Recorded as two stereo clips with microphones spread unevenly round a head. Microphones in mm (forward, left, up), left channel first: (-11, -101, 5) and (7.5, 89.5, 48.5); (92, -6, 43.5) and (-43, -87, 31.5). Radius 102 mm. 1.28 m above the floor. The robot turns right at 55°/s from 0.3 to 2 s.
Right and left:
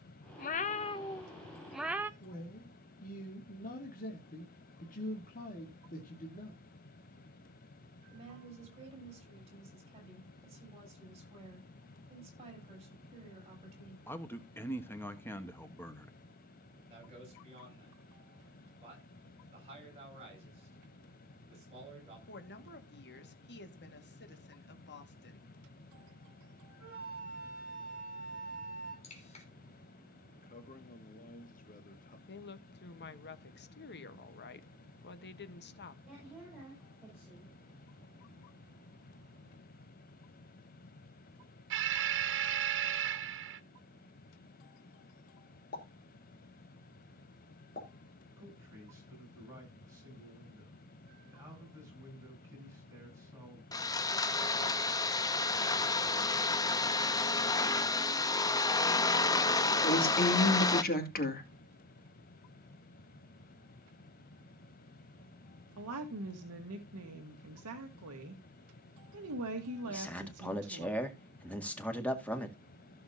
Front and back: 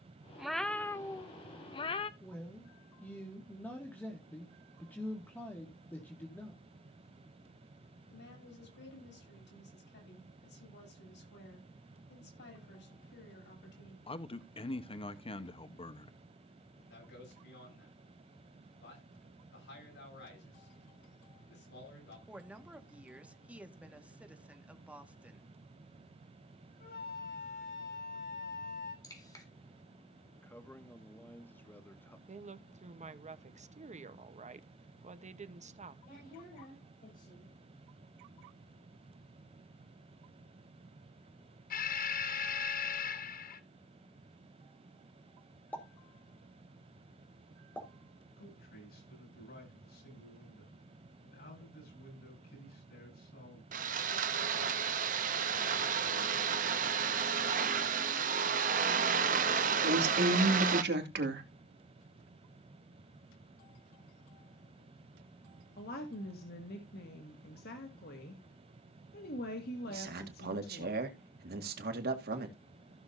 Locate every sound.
0.4 s a cat meowing: 55° right, 0.5 m; by 2.1 s 30° left, 0.5 m
2.2 s a man speaking: 50° right, 2 m
8.1 s a woman speaking: 25° left, 7.5 m
14.1 s a man speaking: 25° right, 1.0 m
16.9 s a man speaking: 25° left, 9 m
22.3 s a woman speaking: 70° right, 1.8 m
26.8 s a flute: 5° left, 7.5 m
29.0 s dripping: 40° right, 3.5 m
30.4 s a man speaking: 50° right, 1.8 m
32.3 s a woman speaking: 110° right, 1.0 m
36.1 s a woman speaking: straight ahead, 5.5 m
41.7 s an alarm: 60° left, 0.8 m
45.7 s a pop: 50° right, 3.5 m
48.4 s a man speaking: 10° left, 10 m
53.7 s sawing: 175° right, 0.6 m
59.8 s a woman speaking: 140° right, 2.5 m
65.8 s a woman speaking: 70° left, 1.5 m
69.9 s a man speaking: 175° right, 1.8 m